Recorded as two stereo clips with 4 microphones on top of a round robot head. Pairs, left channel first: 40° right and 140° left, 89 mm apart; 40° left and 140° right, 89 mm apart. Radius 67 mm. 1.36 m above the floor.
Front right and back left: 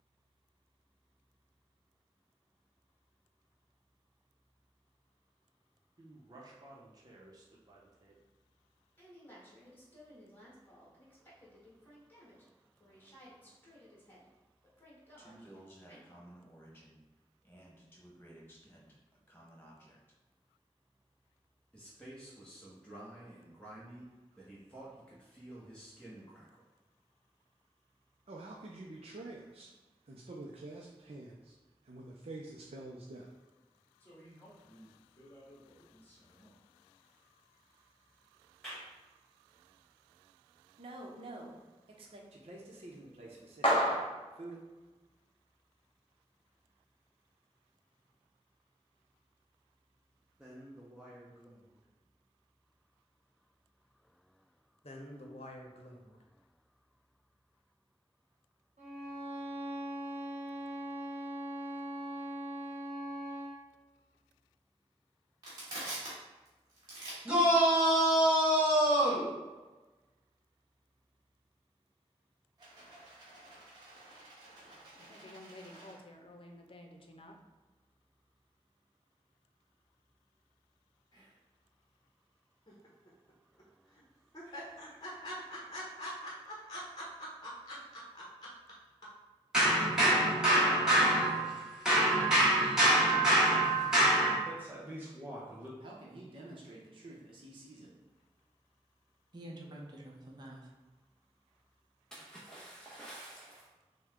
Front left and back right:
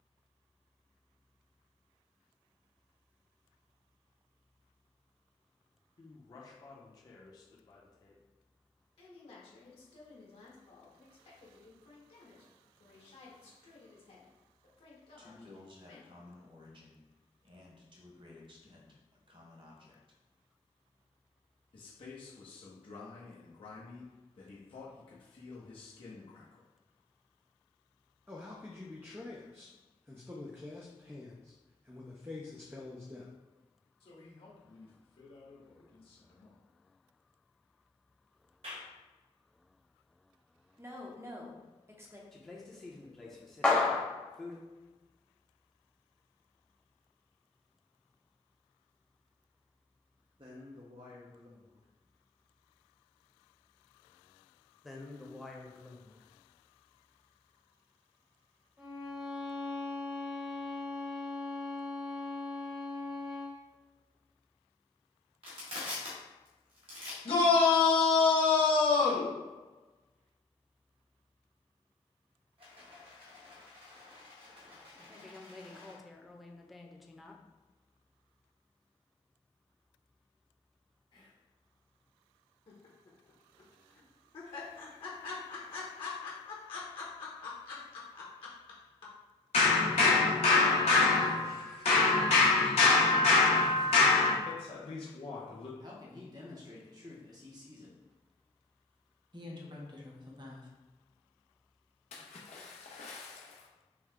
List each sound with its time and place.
6.0 s a man speaking: 90° left, 0.8 m
9.0 s a woman speaking: 30° left, 1.8 m
15.2 s a man speaking: 110° right, 1.2 m
21.7 s a man speaking: 40° left, 1.1 m
28.3 s a man speaking: 155° left, 0.5 m
34.0 s a man speaking: 30° left, 1.9 m
38.6 s a clap: 125° right, 1.4 m
40.8 s a woman speaking: 160° left, 0.9 m
42.3 s a man speaking: 125° left, 0.8 m
43.6 s a clap: 35° right, 0.5 m
50.4 s a man speaking: 140° right, 0.7 m
54.8 s a man speaking: 50° right, 0.7 m
58.8 s a violin: 150° left, 1.2 m
65.4 s crushing: 170° right, 1.4 m
67.2 s a shout: 65° left, 1.7 m
72.6 s a rattle: 175° right, 1.1 m
75.0 s a woman speaking: 50° right, 0.7 m
81.1 s whispering: 5° left, 1.7 m
82.7 s laughter: 10° left, 1.1 m
89.5 s hammering: 60° left, 1.3 m
94.5 s a man speaking: 70° left, 0.9 m
95.8 s a man speaking: 175° left, 1.0 m
99.3 s a woman speaking: straight behind, 0.9 m
102.1 s a splash: 45° left, 0.8 m